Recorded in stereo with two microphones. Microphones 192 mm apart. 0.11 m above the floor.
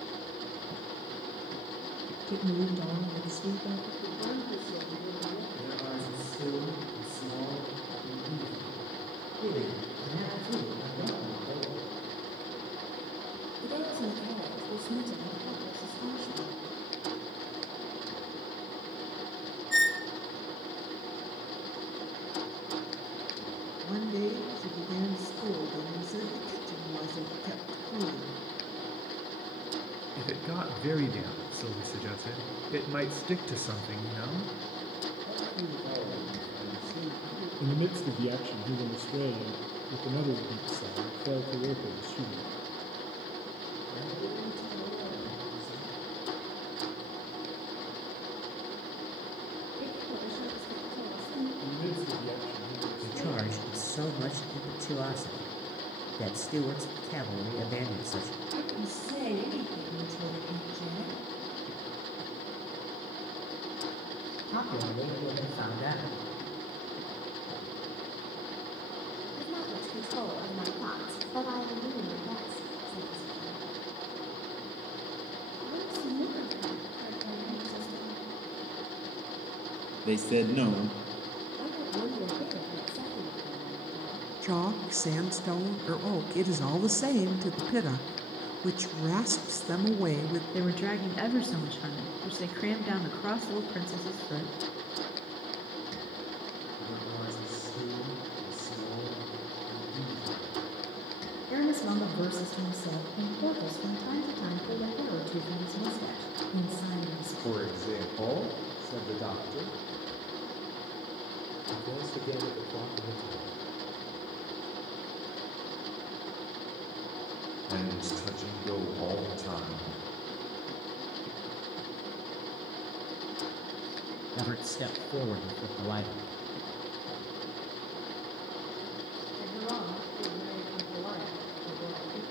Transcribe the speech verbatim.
Get moved on next week. Their eyes are still and small and evil. Really, can I have food? I don't know. The eggs and carrots were smitten and hot as astonishment. One day she began to scold them and said the kitchen wasn't kept clean. If it got very damp, Sylvie suggested, it might stick to something, you know? In the midst of the action, he went astray and, with another deep sigh, fell to work at the shooting. He charged with so much impetuosity that Stuart's cavalry abandoned such. I didn't say anything until the Aunt Janet. Popularly, it had found out. I've not much control of my thoughts, but I am doing my best, said his father. What's the matter with her? They said no. I don't wonder a bit of that second. Chalk, sandstone, or oak, it is all the same to the pitta, which rasps them away with... They were dragging ever so much honey, which they crammed down the cross little princess's throat. Aramis mumbled verses to himself, and Porthos from time to time pulled a hair or two from his mustache, in silence. For example, said the doctor. He glanced again at the clock in the tower. And it was touch and go all the time. Everett stepped forward and put the light on.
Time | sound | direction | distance
2.3 | a woman speaking | 30° right (ahead or behind) | 3 m
4.0 | a woman speaking | 70° left (ahead or behind) | 4 m
5.5 | a man speaking | 20° left (ahead or behind) | 7 m
9.4 | a man speaking | 40° right (ahead or behind) | 8 m
13.6 | a woman speaking | 45° right (ahead or behind) | 5.5 m
19.7 | a squeak | 75° left (ahead or behind) | 0.7 m
23.8 | a woman speaking | 15° right (ahead or behind) | 2.5 m
30.2 | a man speaking | 10° right (ahead or behind) | 1.6 m
35.2 | a man speaking | 65° right (ahead or behind) | 7 m
37.6 | a man speaking | 30° right (ahead or behind) | 1.4 m
43.9 | a man speaking | 65° left (ahead or behind) | 9 m
49.8 | a woman speaking | 60° right (ahead or behind) | 6.5 m
51.6 | a man speaking | 50° left (ahead or behind) | 3.5 m
53.0 | a man speaking | 15° left (ahead or behind) | 1.9 m
58.5 | a woman speaking | 35° right (ahead or behind) | 4 m
64.5 | a man speaking | 70° left (ahead or behind) | 4 m
69.3 | a woman speaking | 10° left (ahead or behind) | 5 m
75.6 | a woman speaking | 70° right (ahead or behind) | 4 m
80.0 | a man speaking | 35° right (ahead or behind) | 1.9 m
81.6 | a woman speaking | 30° right (ahead or behind) | 2.5 m
84.4 | a woman speaking | 15° right (ahead or behind) | 1.1 m
90.5 | a woman speaking | 5° left (ahead or behind) | 1.4 m
96.8 | a man speaking | 75° left (ahead or behind) | 5 m
101.5 | a woman speaking | 70° left (ahead or behind) | 4 m
107.4 | a man speaking | 15° left (ahead or behind) | 3 m
111.7 | a man speaking | 20° left (ahead or behind) | 2.5 m
117.7 | a man speaking | centre (ahead or behind) | 6 m
124.3 | a man speaking | 20° left (ahead or behind) | 1.1 m
129.4 | a woman speaking | 15° left (ahead or behind) | 3.5 m